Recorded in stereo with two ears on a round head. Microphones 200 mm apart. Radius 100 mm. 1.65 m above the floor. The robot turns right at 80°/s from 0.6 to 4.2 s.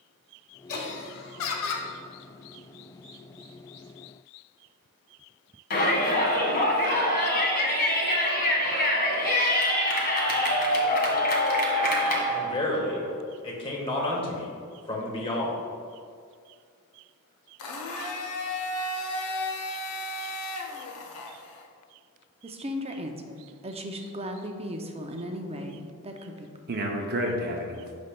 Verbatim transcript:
Not unto me from beyond. The stranger answered that she should gladly be useful in any way that could be. He now regretted having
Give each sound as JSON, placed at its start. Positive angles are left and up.
{"t": 0.7, "sound": "laughter", "azimuth_deg": 40, "distance_m": 1.3}
{"t": 5.7, "sound": "a shout", "side_deg": 45, "distance_m": 1.7}
{"t": 12.3, "sound": "a man speaking", "side_deg": 25, "distance_m": 1.3}
{"t": 17.6, "sound": "a blender", "side_deg": 70, "distance_m": 0.8}
{"t": 22.4, "sound": "a woman speaking", "side_deg": -25, "distance_m": 0.5}
{"t": 26.7, "sound": "a man speaking", "side_deg": -45, "distance_m": 0.6}